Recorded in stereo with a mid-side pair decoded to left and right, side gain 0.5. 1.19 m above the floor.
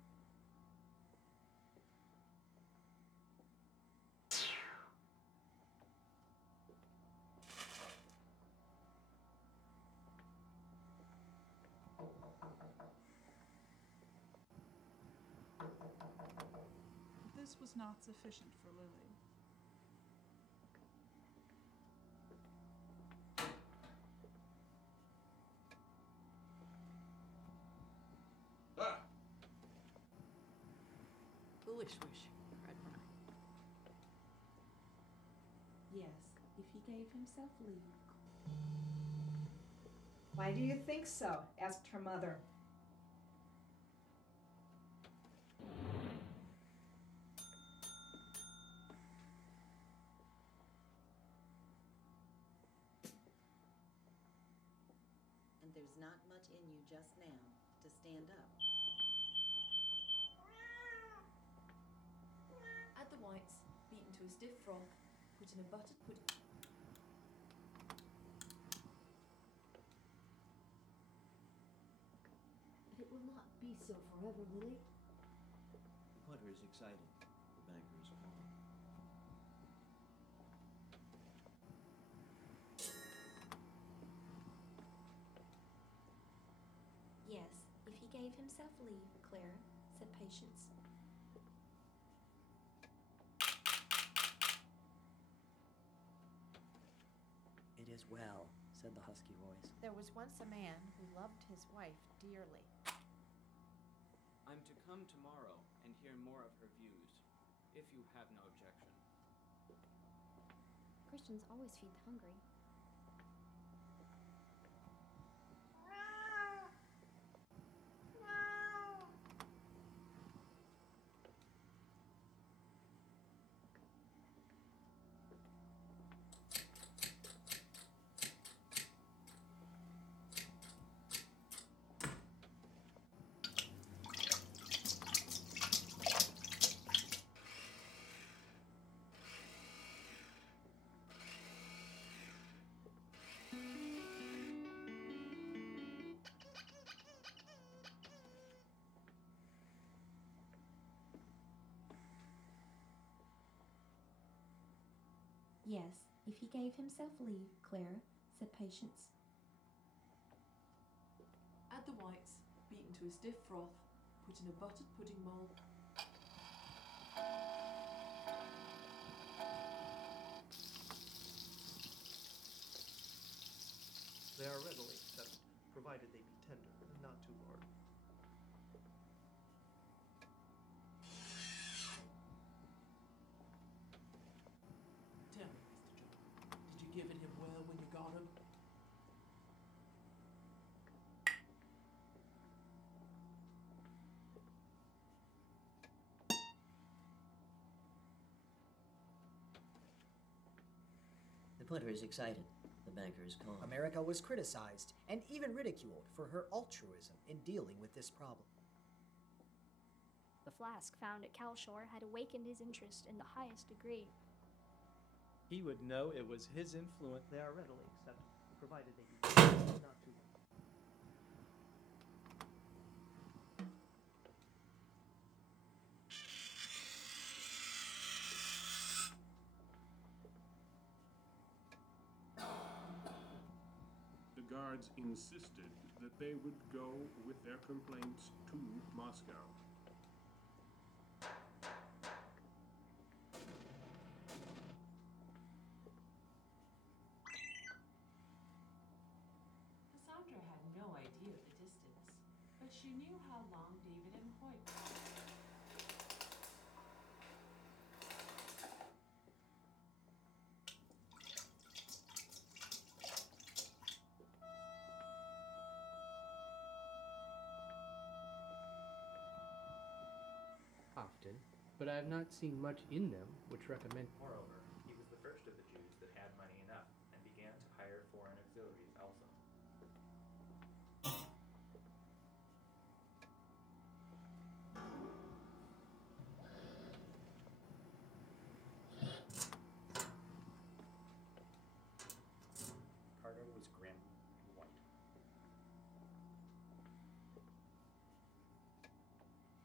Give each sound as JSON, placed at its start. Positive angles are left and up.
{"t": 4.3, "sound": "a whoosh", "azimuth_deg": 60, "distance_m": 3.0}
{"t": 7.4, "sound": "crumpling", "azimuth_deg": -25, "distance_m": 0.9}
{"t": 12.0, "sound": "knocking", "azimuth_deg": 65, "distance_m": 4.0}
{"t": 17.2, "sound": "a woman speaking", "azimuth_deg": -45, "distance_m": 0.9}
{"t": 23.4, "sound": "a door slam", "azimuth_deg": 55, "distance_m": 1.6}
{"t": 28.8, "sound": "a shout", "azimuth_deg": 55, "distance_m": 1.6}
{"t": 31.7, "sound": "a woman speaking", "azimuth_deg": -5, "distance_m": 1.0}
{"t": 35.9, "sound": "a woman speaking", "azimuth_deg": 40, "distance_m": 1.7}
{"t": 38.3, "sound": "a phone buzzing", "azimuth_deg": -10, "distance_m": 1.9}
{"t": 40.4, "sound": "a woman speaking", "azimuth_deg": 35, "distance_m": 2.0}
{"t": 45.6, "sound": "a whoosh", "azimuth_deg": 50, "distance_m": 0.7}
{"t": 47.4, "sound": "a buzzer", "azimuth_deg": 70, "distance_m": 2.5}
{"t": 53.0, "sound": "a snare drum", "azimuth_deg": 50, "distance_m": 0.6}
{"t": 55.6, "sound": "a woman speaking", "azimuth_deg": 45, "distance_m": 2.0}
{"t": 58.6, "sound": "a fire alarm", "azimuth_deg": 60, "distance_m": 3.5}
{"t": 60.4, "sound": "a cat meowing", "azimuth_deg": 50, "distance_m": 2.5}
{"t": 63.0, "sound": "a woman speaking", "azimuth_deg": 65, "distance_m": 2.0}
{"t": 66.3, "sound": "a crack", "azimuth_deg": 20, "distance_m": 1.0}
{"t": 72.9, "sound": "a woman speaking", "azimuth_deg": 60, "distance_m": 1.5}
{"t": 76.1, "sound": "a man speaking", "azimuth_deg": -10, "distance_m": 1.5}
{"t": 82.8, "sound": "a chime", "azimuth_deg": -5, "distance_m": 1.1}
{"t": 87.2, "sound": "a woman speaking", "azimuth_deg": 25, "distance_m": 2.0}
{"t": 93.4, "sound": "a camera shutter", "azimuth_deg": 60, "distance_m": 0.9}
{"t": 97.8, "sound": "a man speaking", "azimuth_deg": 0, "distance_m": 0.7}
{"t": 99.8, "sound": "a woman speaking", "azimuth_deg": -60, "distance_m": 0.6}
{"t": 102.8, "sound": "a rattle", "azimuth_deg": -10, "distance_m": 0.6}
{"t": 104.5, "sound": "a man speaking", "azimuth_deg": 60, "distance_m": 1.0}
{"t": 111.1, "sound": "a woman speaking", "azimuth_deg": 20, "distance_m": 0.9}
{"t": 115.7, "sound": "a cat meowing", "azimuth_deg": 40, "distance_m": 1.6}
{"t": 126.3, "sound": "scissors", "azimuth_deg": 65, "distance_m": 3.5}
{"t": 132.0, "sound": "a door slam", "azimuth_deg": 45, "distance_m": 1.9}
{"t": 133.4, "sound": "a splash", "azimuth_deg": 55, "distance_m": 1.0}
{"t": 137.3, "sound": "a blender", "azimuth_deg": 70, "distance_m": 2.5}
{"t": 143.5, "sound": "a piano", "azimuth_deg": 15, "distance_m": 0.9}
{"t": 146.2, "sound": "a squeak", "azimuth_deg": 0, "distance_m": 1.9}
{"t": 155.7, "sound": "a woman speaking", "azimuth_deg": -10, "distance_m": 1.4}
{"t": 161.7, "sound": "a woman speaking", "azimuth_deg": 40, "distance_m": 2.5}
{"t": 165.6, "sound": "ticking", "azimuth_deg": -65, "distance_m": 0.7}
{"t": 170.5, "sound": "frying", "azimuth_deg": 50, "distance_m": 1.1}
{"t": 174.4, "sound": "a man speaking", "azimuth_deg": 0, "distance_m": 1.4}
{"t": 181.0, "sound": "a zipper", "azimuth_deg": 60, "distance_m": 3.5}
{"t": 185.3, "sound": "a woman speaking", "azimuth_deg": 70, "distance_m": 2.0}
{"t": 191.3, "sound": "tapping", "azimuth_deg": -30, "distance_m": 0.6}
{"t": 196.3, "sound": "a guitar", "azimuth_deg": -5, "distance_m": 0.6}
{"t": 201.6, "sound": "a man speaking", "azimuth_deg": -10, "distance_m": 1.3}
{"t": 203.6, "sound": "a man speaking", "azimuth_deg": -30, "distance_m": 0.8}
{"t": 210.5, "sound": "a woman speaking", "azimuth_deg": 5, "distance_m": 0.5}
{"t": 215.5, "sound": "a man speaking", "azimuth_deg": 35, "distance_m": 0.7}
{"t": 217.3, "sound": "a man speaking", "azimuth_deg": 65, "distance_m": 0.5}
{"t": 219.2, "sound": "a door slam", "azimuth_deg": -65, "distance_m": 0.6}
{"t": 223.6, "sound": "a snare drum", "azimuth_deg": -50, "distance_m": 0.7}
{"t": 226.1, "sound": "cutlery clinking", "azimuth_deg": -35, "distance_m": 0.7}
{"t": 232.4, "sound": "a cough", "azimuth_deg": 65, "distance_m": 3.5}
{"t": 234.4, "sound": "a man speaking", "azimuth_deg": -20, "distance_m": 1.6}
{"t": 241.2, "sound": "a gunshot", "azimuth_deg": 30, "distance_m": 0.9}
{"t": 243.3, "sound": "an explosion", "azimuth_deg": 20, "distance_m": 1.2}
{"t": 247.2, "sound": "a ringtone", "azimuth_deg": 70, "distance_m": 3.5}
{"t": 249.9, "sound": "a woman speaking", "azimuth_deg": 65, "distance_m": 4.0}
{"t": 254.7, "sound": "a bird", "azimuth_deg": 55, "distance_m": 3.0}
{"t": 260.7, "sound": "a splash", "azimuth_deg": 55, "distance_m": 2.5}
{"t": 264.4, "sound": "a trumpet", "azimuth_deg": 60, "distance_m": 3.0}
{"t": 271.0, "sound": "a man speaking", "azimuth_deg": -45, "distance_m": 0.6}
{"t": 274.2, "sound": "a man speaking", "azimuth_deg": 65, "distance_m": 3.5}
{"t": 281.0, "sound": "a clunk", "azimuth_deg": 15, "distance_m": 1.7}
{"t": 284.6, "sound": "dripping", "azimuth_deg": 50, "distance_m": 2.5}
{"t": 286.2, "sound": "breathing", "azimuth_deg": 65, "distance_m": 3.5}
{"t": 289.3, "sound": "a cupboard door", "azimuth_deg": -15, "distance_m": 1.0}
{"t": 293.2, "sound": "a man speaking", "azimuth_deg": -5, "distance_m": 1.7}